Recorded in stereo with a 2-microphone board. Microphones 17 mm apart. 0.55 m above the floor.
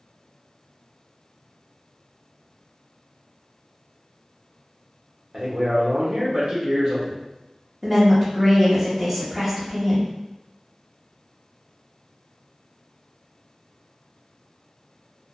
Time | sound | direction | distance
5.3 | a man speaking | 50° right (ahead or behind) | 1.0 m
7.8 | a woman speaking | centre (ahead or behind) | 0.9 m